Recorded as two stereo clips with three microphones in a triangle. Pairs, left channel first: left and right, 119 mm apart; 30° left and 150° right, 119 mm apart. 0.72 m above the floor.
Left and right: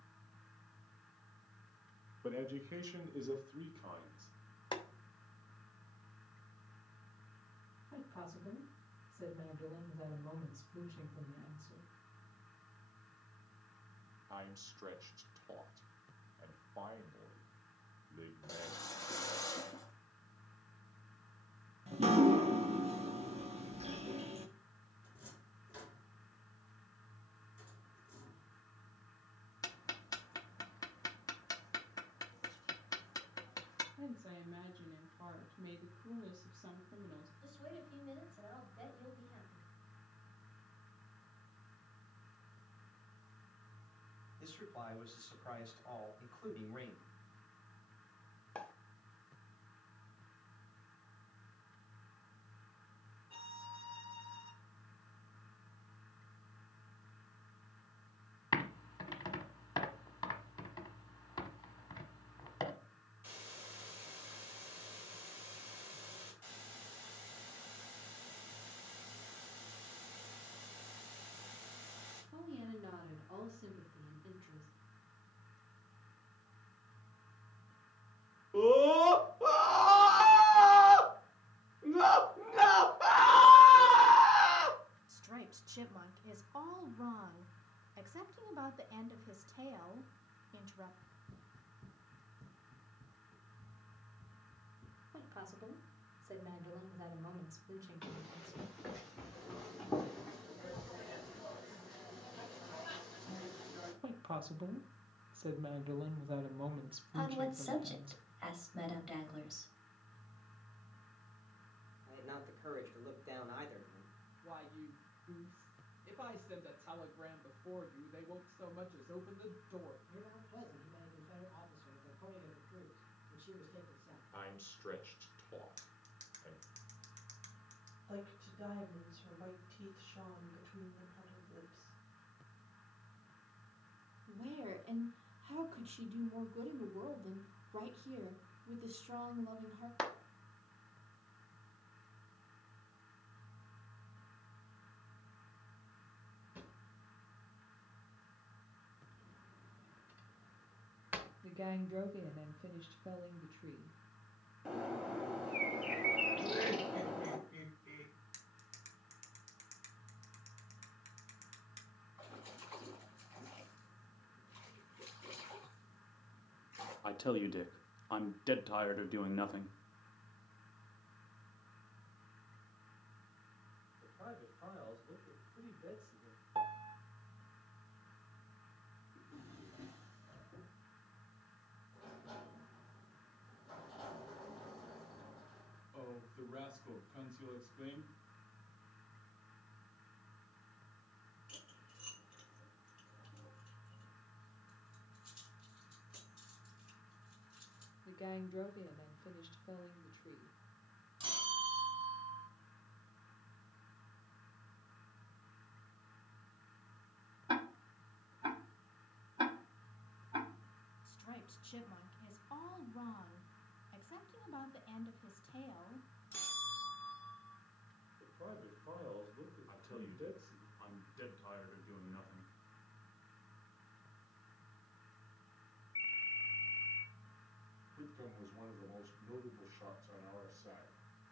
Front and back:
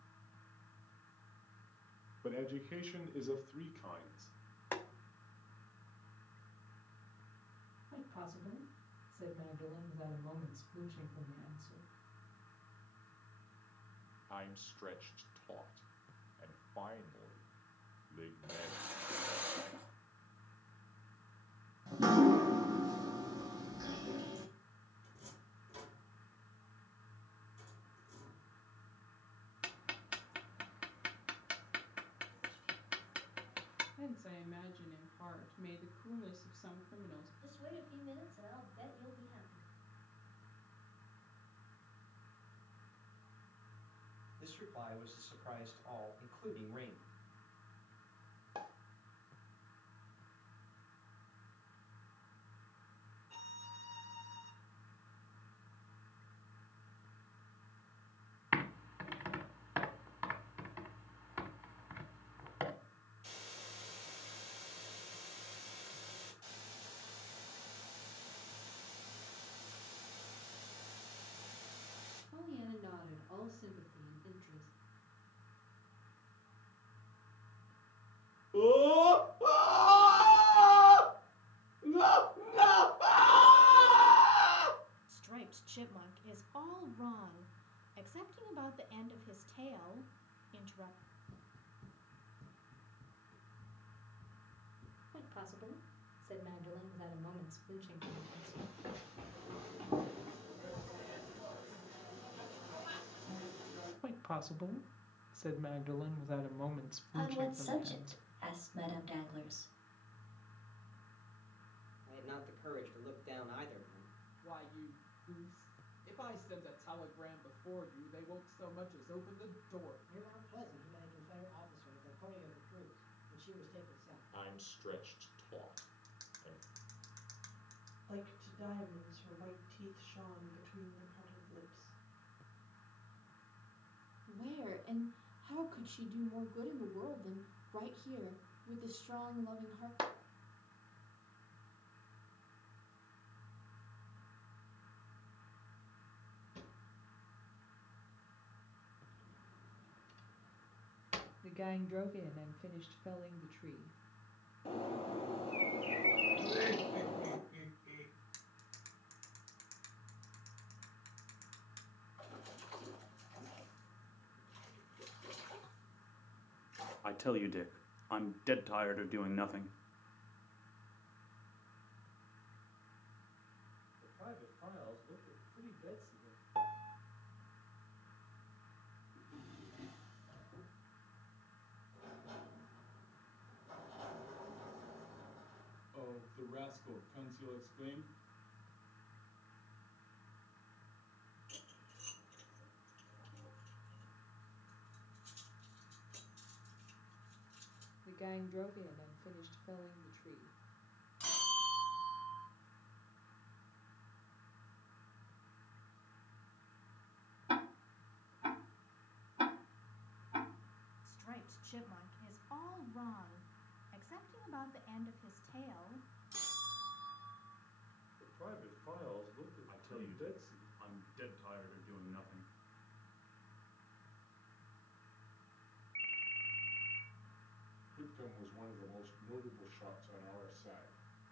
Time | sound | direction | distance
2.2 | a man speaking | 135° right | 1.0 m
4.7 | boiling | 95° left | 0.9 m
7.9 | a woman speaking | 165° left | 4 m
14.3 | a man speaking | 40° right | 0.9 m
18.4 | a whoosh | 140° left | 0.8 m
21.9 | dripping | 95° right | 1.0 m
25.0 | a cupboard door | 170° right | 5.5 m
29.6 | ticking | 135° left | 0.7 m
34.0 | a woman speaking | 55° right | 1.3 m
37.4 | a woman speaking | 175° right | 4.5 m
44.4 | a man speaking | 170° left | 4.5 m
48.5 | a pop | 170° left | 0.7 m
53.3 | a violin | 130° right | 1.1 m
58.5 | typing on a keyboard | 145° left | 1.1 m
63.2 | a hiss | 165° right | 3 m
66.4 | a hiss | 165° left | 3.5 m
72.3 | a woman speaking | 125° right | 1.5 m
78.5 | a scream | 5° left | 1.6 m
85.1 | a woman speaking | 145° right | 0.9 m
91.0 | running footsteps | 85° right | 0.8 m
95.1 | a woman speaking | 150° right | 2 m
98.0 | running footsteps | 175° left | 4 m
99.3 | frying | 175° left | 4.5 m
104.0 | a woman speaking | 70° right | 1.0 m
107.1 | a woman speaking | 175° right | 3 m
112.1 | a man speaking | 150° right | 1.7 m
114.4 | a woman speaking | 25° right | 1.5 m
120.1 | a man speaking | 165° right | 6 m
124.3 | a man speaking | 15° left | 1.9 m
125.8 | cutlery clinking | 95° right | 1.4 m
128.1 | a woman speaking | 155° right | 4 m
134.3 | a woman speaking | 115° right | 1.3 m
140.0 | a clap | 170° left | 1.2 m
146.6 | a drawer | 165° right | 1.0 m
151.4 | a woman speaking | 70° right | 0.9 m
154.7 | a bird | 10° right | 1.3 m
156.4 | laughter | 160° left | 3.5 m
158.3 | cutlery clinking | 115° right | 1.4 m
162.2 | a splash | 160° right | 3.5 m
167.0 | a man speaking | 85° left | 0.6 m
174.0 | a man speaking | 170° right | 4.5 m
176.6 | a piano | 130° right | 0.7 m
179.2 | a drawer | 160° right | 4 m
181.9 | a sliding door | straight behind | 5.5 m
185.9 | a man speaking | 170° right | 3.5 m
191.5 | cutlery clinking | 175° right | 5 m
198.1 | a woman speaking | 70° left | 0.8 m
201.2 | a bell | 50° right | 3 m
207.5 | ticking | 130° right | 1.2 m
211.1 | a woman speaking | 90° left | 1.0 m
216.3 | a bell | 155° left | 1.4 m
218.2 | a man speaking | 55° right | 2.5 m
219.7 | a man speaking | 150° left | 2.5 m
225.9 | a ringtone | 40° right | 0.9 m
228.0 | a man speaking | 150° right | 4 m